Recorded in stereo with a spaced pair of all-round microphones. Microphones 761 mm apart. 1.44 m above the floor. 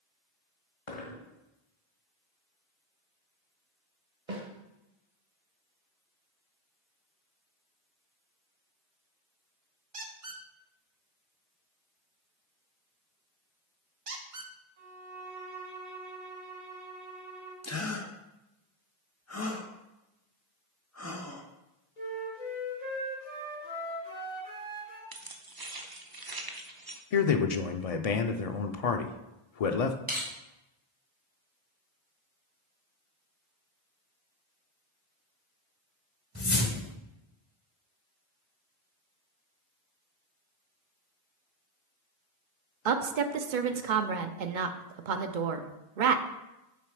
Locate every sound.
0.9 s a dropped coin: 50° left (ahead or behind), 1.9 m
4.3 s a snare drum: 70° right (ahead or behind), 1.5 m
9.9 s a squeak: 45° right (ahead or behind), 0.9 m
14.8 s a violin: 60° right (ahead or behind), 3.5 m
17.6 s a gasp: 20° left (ahead or behind), 0.7 m
22.0 s a flute: 55° left (ahead or behind), 1.9 m
25.1 s keys jangling: 30° right (ahead or behind), 0.6 m
27.1 s a man speaking: 55° left (ahead or behind), 0.6 m
30.1 s crushing: 10° right (ahead or behind), 1.8 m
36.4 s a whoosh: 20° left (ahead or behind), 1.3 m
42.9 s a woman speaking: 85° right, 0.8 m